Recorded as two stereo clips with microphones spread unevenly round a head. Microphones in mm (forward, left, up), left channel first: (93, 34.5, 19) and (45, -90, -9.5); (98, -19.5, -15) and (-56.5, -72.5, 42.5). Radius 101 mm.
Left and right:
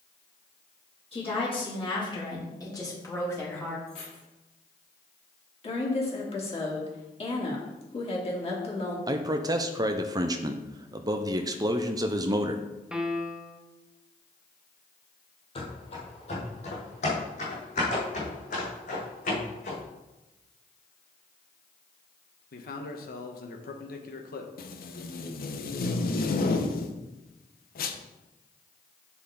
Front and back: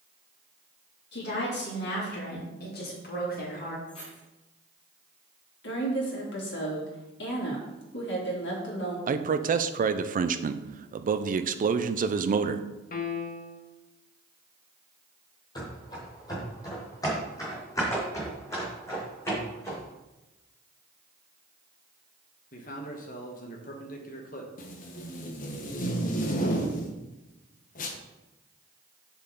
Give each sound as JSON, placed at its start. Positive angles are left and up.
{"t": 1.1, "sound": "a woman speaking", "azimuth_deg": 25, "distance_m": 3.0}
{"t": 3.9, "sound": "keys jangling", "azimuth_deg": 85, "distance_m": 3.5}
{"t": 5.6, "sound": "a woman speaking", "azimuth_deg": 25, "distance_m": 3.0}
{"t": 9.1, "sound": "a man speaking", "azimuth_deg": -120, "distance_m": 0.6}
{"t": 12.9, "sound": "a piano", "azimuth_deg": -25, "distance_m": 1.0}
{"t": 15.6, "sound": "running footsteps", "azimuth_deg": 100, "distance_m": 2.0}
{"t": 22.5, "sound": "a man speaking", "azimuth_deg": 65, "distance_m": 1.3}
{"t": 24.6, "sound": "tape being pulled", "azimuth_deg": 60, "distance_m": 0.9}